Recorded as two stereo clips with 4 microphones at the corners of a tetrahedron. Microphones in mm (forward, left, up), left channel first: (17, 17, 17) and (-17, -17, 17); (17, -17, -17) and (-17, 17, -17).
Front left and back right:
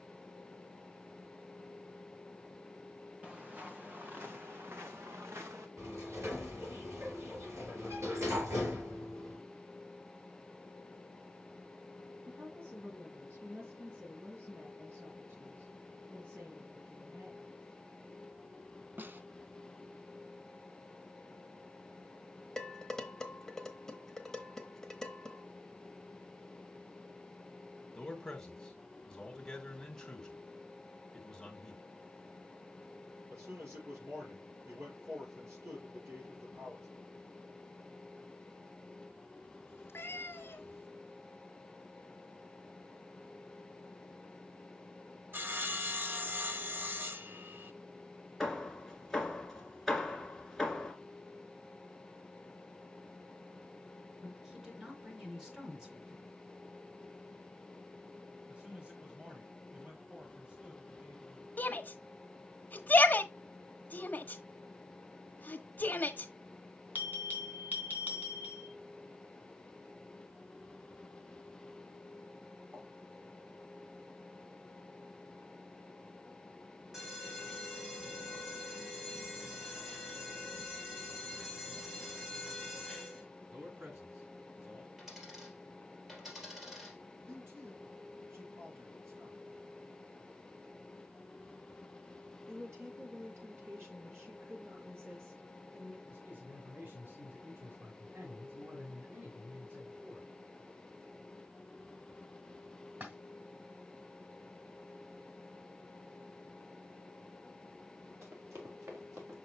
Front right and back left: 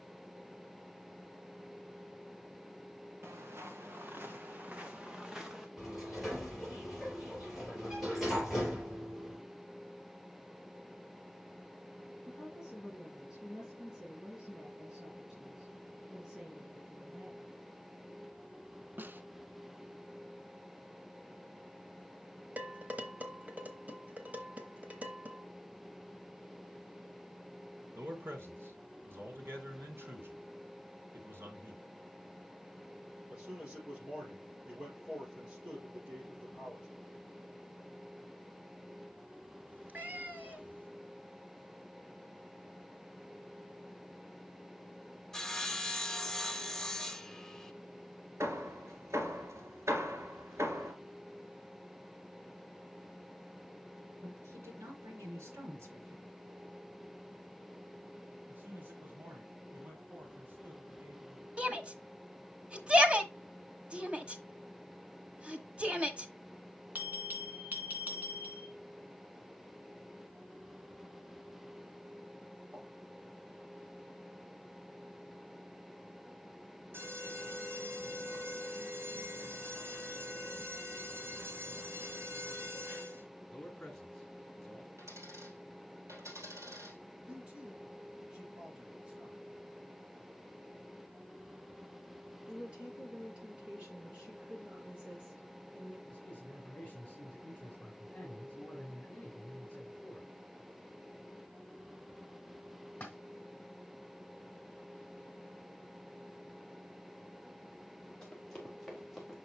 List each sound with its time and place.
3.2 s footsteps: 160° left, 1.9 m; by 5.7 s 140° right, 1.6 m
5.8 s a sliding door: 140° right, 5 m
12.2 s a woman speaking: 150° right, 2.5 m
19.0 s a snare drum: straight behind, 0.6 m
22.6 s dishes clattering: 115° left, 0.9 m
27.9 s a man speaking: 125° left, 2 m
33.3 s a man speaking: 155° right, 5.5 m
39.7 s a cat meowing: 80° left, 1.3 m
45.3 s sawing: 120° right, 0.7 m
48.4 s hammering: 135° left, 1.8 m
54.2 s a woman speaking: 155° left, 4 m
58.5 s a man speaking: 165° left, 1.5 m
61.6 s a shout: 80° left, 1.2 m
67.0 s a bell: 175° right, 2.5 m
72.7 s a pop: 165° right, 4 m
76.9 s an alarm: 145° left, 3 m
83.5 s a man speaking: 120° right, 2 m
85.0 s a dropped coin: 145° left, 3 m
87.3 s a man speaking: 155° right, 4 m
92.5 s a woman speaking: 160° right, 5.5 m
96.1 s a man speaking: 110° right, 3.5 m
103.0 s a splash: 100° right, 2 m
108.2 s running footsteps: 125° right, 3 m; by 109.4 s 135° right, 3 m